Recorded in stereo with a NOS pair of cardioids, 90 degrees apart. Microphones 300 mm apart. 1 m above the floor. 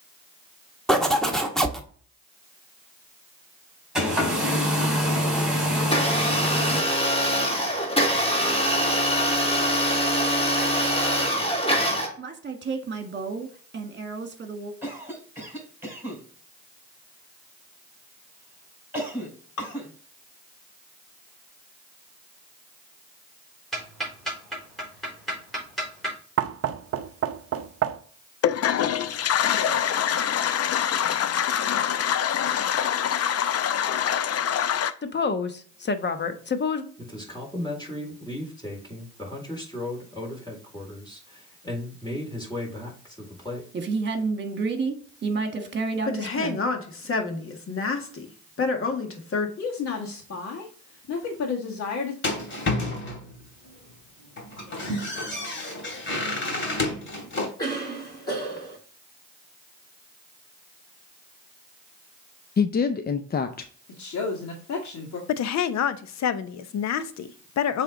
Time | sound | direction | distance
0.9 | a zipper | straight ahead | 1.2 m
4.0 | a hair dryer | 5° right | 3 m
5.8 | a blender | 20° left | 3.5 m
12.2 | a woman speaking | 40° right | 1.7 m
14.8 | a cough | 10° right | 5 m
19.6 | dripping | 60° left | 1.7 m
23.7 | ticking | straight ahead | 4 m
26.4 | knocking | 50° right | 0.6 m
28.4 | a toilet flushing | 55° left | 0.6 m
35.0 | a woman speaking | 35° left | 1.0 m
37.0 | a man speaking | 15° left | 3.5 m
43.7 | a woman speaking | 35° right | 1.6 m
46.1 | a woman speaking | 45° left | 1.7 m
49.6 | a woman speaking | 55° left | 2.0 m
52.2 | a rattle | 40° left | 2.5 m
57.6 | a cough | 15° left | 4.5 m
62.6 | a woman speaking | 35° left | 0.6 m
63.9 | a woman speaking | 70° left | 1.9 m
65.3 | a woman speaking | 65° left | 0.8 m